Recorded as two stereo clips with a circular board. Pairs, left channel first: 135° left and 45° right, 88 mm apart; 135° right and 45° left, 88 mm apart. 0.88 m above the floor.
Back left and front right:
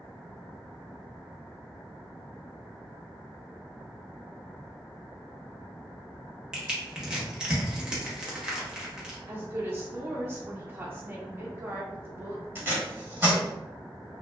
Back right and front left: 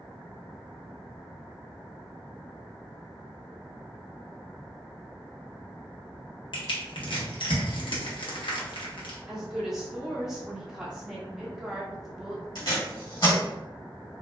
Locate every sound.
6.5 s crushing: 125° right, 0.8 m
9.3 s a woman speaking: 35° right, 0.7 m
12.6 s tape being pulled: 110° right, 1.4 m